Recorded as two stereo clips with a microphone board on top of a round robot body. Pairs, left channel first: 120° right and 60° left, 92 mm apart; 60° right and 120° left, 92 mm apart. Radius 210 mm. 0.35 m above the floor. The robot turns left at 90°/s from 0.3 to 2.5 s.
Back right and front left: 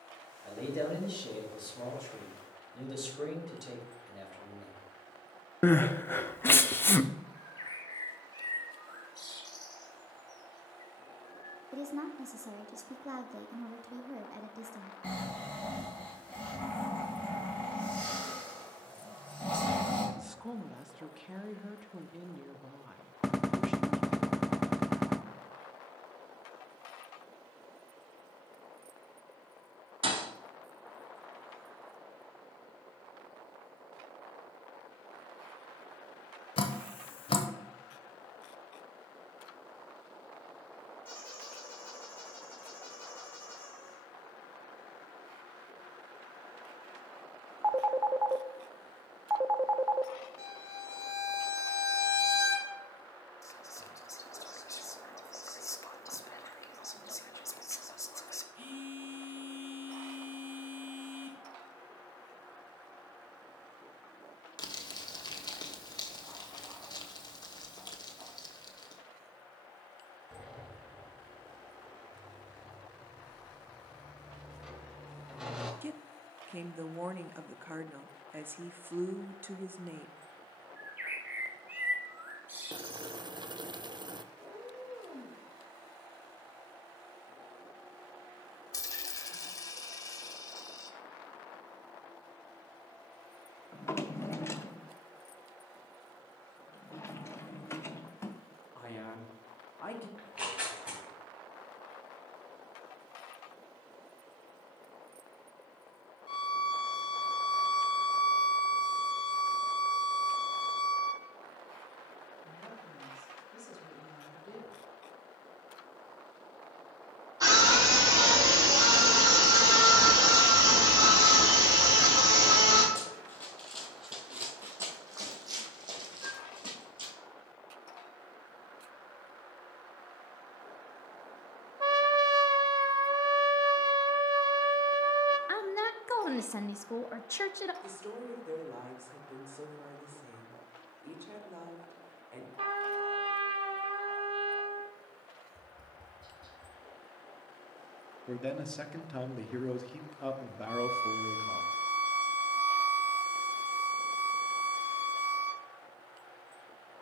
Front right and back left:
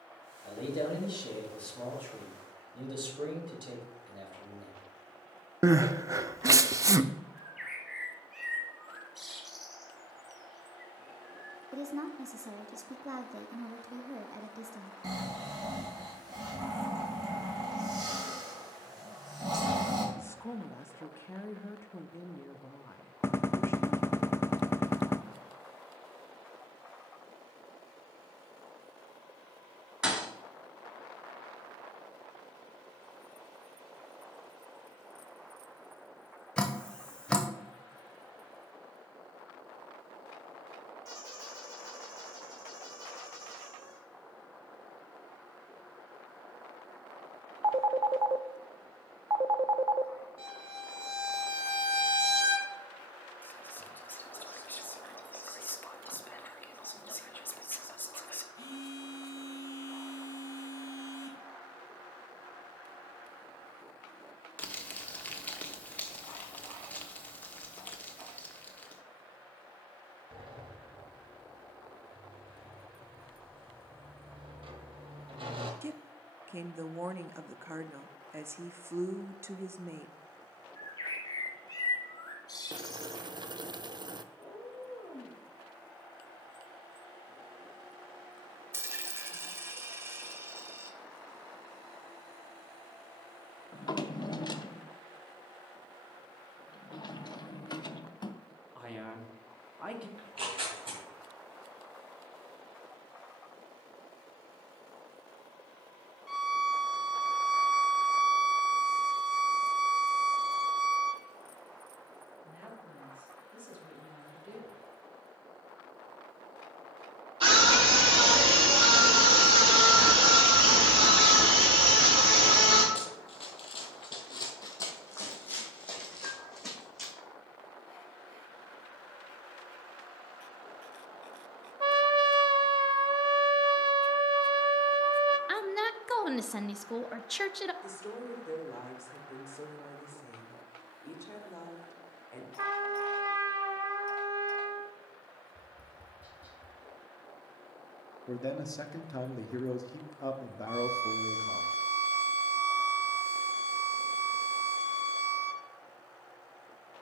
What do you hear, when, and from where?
0.4 s a man speaking: 30° right, 3.5 m; by 4.7 s 145° left, 3.5 m
5.6 s crying: 175° left, 0.6 m
7.3 s a bird: 155° right, 2.5 m
11.7 s a woman speaking: 90° left, 0.9 m
15.0 s snoring: 165° left, 3 m
20.1 s a woman speaking: 20° right, 0.9 m
23.2 s a gunshot: 30° right, 0.6 m
30.0 s a thud: 40° left, 0.9 m
36.6 s dripping: 140° right, 1.0 m
41.0 s a squeak: 170° left, 4 m
47.6 s a phone ringing: 105° left, 0.7 m
50.4 s a violin: 115° left, 3 m
53.4 s whispering: 110° right, 1.2 m
58.5 s a phone buzzing: 10° right, 1.4 m
64.6 s crumpling: 125° right, 1.5 m
70.3 s a sliding door: 145° left, 1.4 m
75.8 s a woman speaking: 100° left, 0.8 m
80.8 s a bird: 10° right, 1.1 m
82.7 s boiling: 90° left, 0.7 m
84.4 s a cat meowing: 15° right, 1.8 m
88.7 s a dropped coin: 175° right, 0.6 m
93.7 s a drawer: 70° right, 0.8 m
98.8 s a man speaking: 165° right, 1.6 m
100.2 s tearing paper: 135° left, 3 m
106.3 s a violin: 150° right, 0.5 m
112.4 s a woman speaking: 170° right, 3 m
117.4 s a scream: 110° left, 4 m
123.0 s running footsteps: 60° right, 1.4 m; by 127.1 s 30° left, 2.5 m
126.2 s a flute: 140° left, 2.5 m
131.8 s a trumpet: 95° left, 0.8 m
135.5 s a woman speaking: 145° right, 0.8 m
137.8 s a woman speaking: straight ahead, 1.7 m
142.6 s a trumpet: 70° left, 1.4 m
145.6 s tapping: 50° left, 1.6 m
148.3 s a man speaking: 40° right, 1.2 m
150.7 s a violin: 105° left, 1.1 m